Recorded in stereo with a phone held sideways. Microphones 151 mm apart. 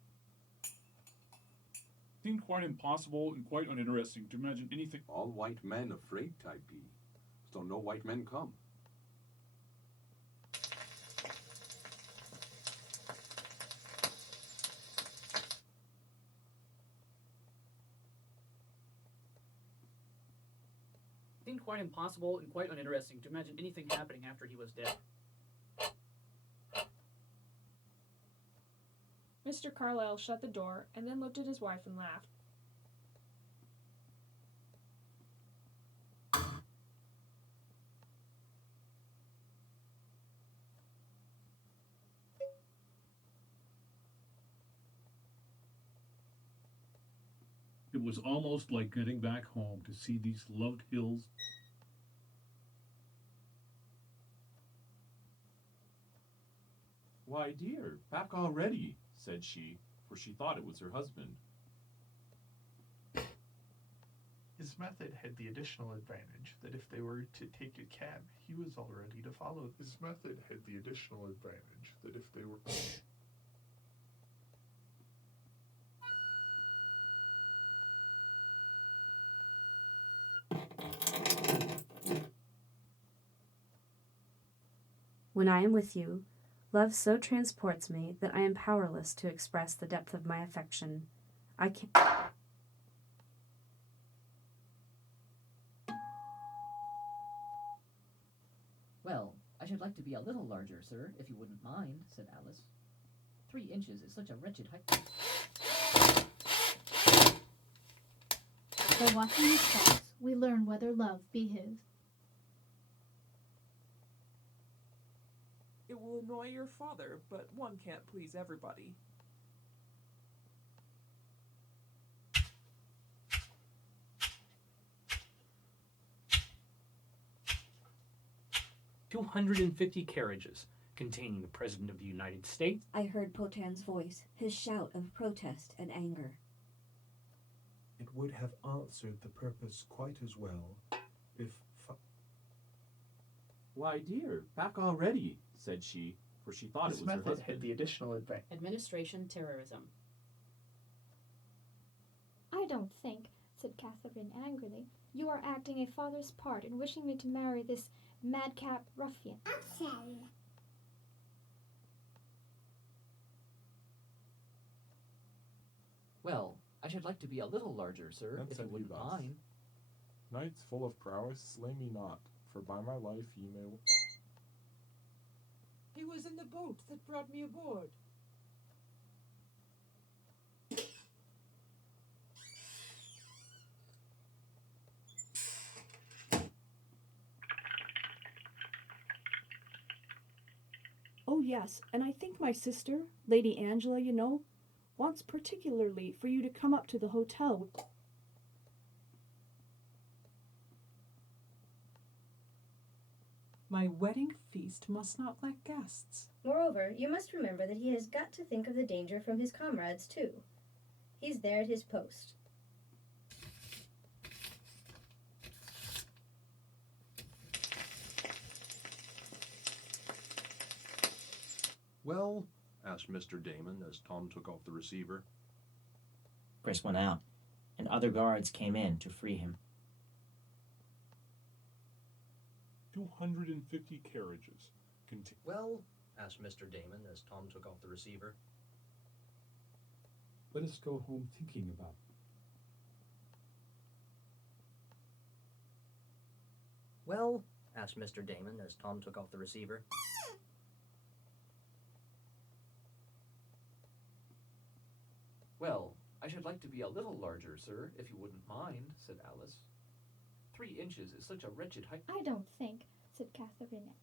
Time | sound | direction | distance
0.6 | cutlery clinking | 20° left (ahead or behind) | 0.7 m
2.2 | a man speaking | 65° right (ahead or behind) | 0.8 m
5.1 | a man speaking | 25° left (ahead or behind) | 1.3 m
10.5 | frying | 25° right (ahead or behind) | 1.0 m
21.5 | a man speaking | 10° right (ahead or behind) | 1.0 m
23.9 | ticking | 10° left (ahead or behind) | 1.7 m
29.4 | a woman speaking | 40° right (ahead or behind) | 0.7 m
36.3 | a thud | 40° left (ahead or behind) | 1.4 m
42.4 | a cowbell | 15° left (ahead or behind) | 1.5 m
47.9 | a man speaking | 5° right (ahead or behind) | 1.4 m
51.4 | a violin | 10° left (ahead or behind) | 1.8 m
57.3 | a man speaking | 25° left (ahead or behind) | 0.9 m
63.1 | a drawer | 75° left (ahead or behind) | 0.7 m
64.6 | a man speaking | 5° left (ahead or behind) | 1.7 m
69.8 | a man speaking | 35° left (ahead or behind) | 1.4 m
72.7 | breathing | 30° right (ahead or behind) | 1.2 m
76.0 | a flute | 35° left (ahead or behind) | 1.4 m
80.5 | dripping | 40° left (ahead or behind) | 1.3 m
85.3 | a woman speaking | 20° right (ahead or behind) | 0.6 m
92.0 | a clap | 25° right (ahead or behind) | 0.7 m
95.9 | a guitar | centre (ahead or behind) | 0.6 m
99.0 | a man speaking | 20° right (ahead or behind) | 1.2 m
104.9 | a drill | 35° left (ahead or behind) | 0.5 m
109.0 | a woman speaking | 5° left (ahead or behind) | 0.8 m
115.9 | a woman speaking | 15° right (ahead or behind) | 0.7 m
122.3 | a whoosh | centre (ahead or behind) | 1.1 m
129.1 | a man speaking | 5° right (ahead or behind) | 0.9 m
132.9 | a woman speaking | 50° left (ahead or behind) | 0.6 m
138.0 | a man speaking | 10° left (ahead or behind) | 1.8 m
140.9 | a snare drum | 35° right (ahead or behind) | 0.7 m
143.8 | a man speaking | 25° right (ahead or behind) | 0.7 m
146.9 | a man speaking | 30° right (ahead or behind) | 1.0 m
148.5 | a woman speaking | 55° right (ahead or behind) | 1.2 m
152.5 | a woman speaking | 40° left (ahead or behind) | 0.5 m
159.4 | a child speaking | 30° left (ahead or behind) | 1.0 m
166.2 | a man speaking | 30° right (ahead or behind) | 0.9 m
168.3 | a man speaking | 25° left (ahead or behind) | 0.5 m
173.9 | a violin | 40° right (ahead or behind) | 1.4 m
175.9 | a woman speaking | 40° right (ahead or behind) | 1.2 m
180.7 | a microwave | 65° right (ahead or behind) | 0.5 m
187.4 | keys jangling | 70° right (ahead or behind) | 0.5 m
191.3 | a woman speaking | 55° right (ahead or behind) | 0.6 m
197.7 | a pop | 35° left (ahead or behind) | 1.4 m
203.7 | a woman speaking | 35° right (ahead or behind) | 0.9 m
206.4 | a woman speaking | 45° left (ahead or behind) | 1.4 m
213.3 | tearing paper | 15° left (ahead or behind) | 1.7 m
217.5 | frying | 60° left (ahead or behind) | 0.6 m
222.0 | a man speaking | 5° right (ahead or behind) | 0.6 m
226.6 | a man speaking | 45° right (ahead or behind) | 0.8 m
232.9 | a man speaking | 55° right (ahead or behind) | 0.6 m
235.4 | a man speaking | 5° left (ahead or behind) | 1.7 m
240.5 | a man speaking | 30° right (ahead or behind) | 1.0 m
247.1 | a man speaking | 15° left (ahead or behind) | 0.7 m
249.9 | a cupboard door | 20° right (ahead or behind) | 0.6 m
255.6 | a man speaking | 15° left (ahead or behind) | 1.4 m
262.1 | a woman speaking | 50° right (ahead or behind) | 0.8 m